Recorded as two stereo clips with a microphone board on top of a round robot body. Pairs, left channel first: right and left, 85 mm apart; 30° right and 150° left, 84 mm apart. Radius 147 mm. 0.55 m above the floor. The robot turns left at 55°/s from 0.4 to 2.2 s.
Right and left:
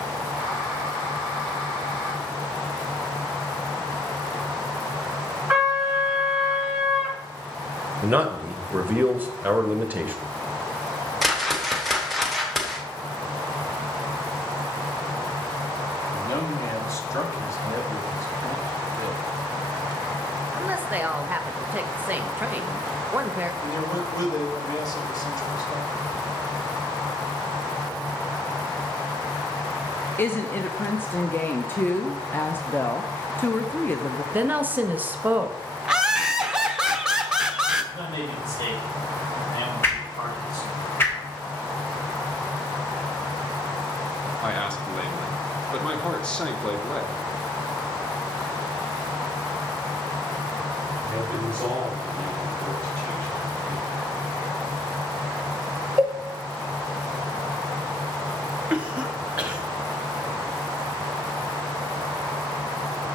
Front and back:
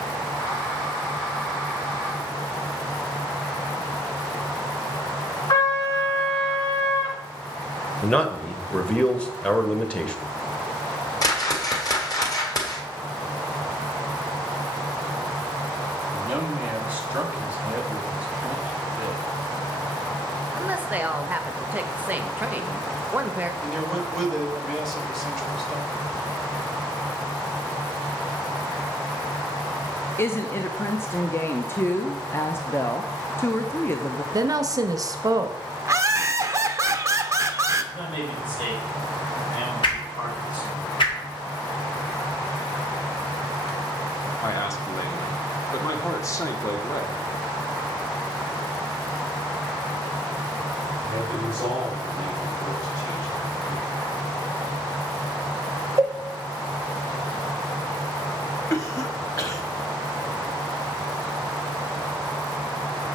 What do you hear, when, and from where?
5.5 s a trumpet: 10° left, 2.5 m
8.0 s a man speaking: 40° left, 0.9 m
11.2 s a whoosh: straight ahead, 1.3 m
16.1 s a man speaking: 140° right, 1.2 m
20.6 s a woman speaking: 120° left, 0.8 m
23.6 s a man speaking: 115° right, 1.5 m
30.2 s a woman speaking: 55° right, 0.7 m
34.3 s a woman speaking: 150° left, 0.7 m
35.9 s laughter: 165° left, 0.8 m
37.9 s a man speaking: 55° right, 3 m
39.8 s a whoosh: 25° right, 1.4 m
44.4 s a man speaking: 20° right, 1.0 m
51.1 s a man speaking: 25° right, 3 m
56.0 s a cowbell: 160° left, 1.1 m
58.7 s a cough: 20° left, 1.3 m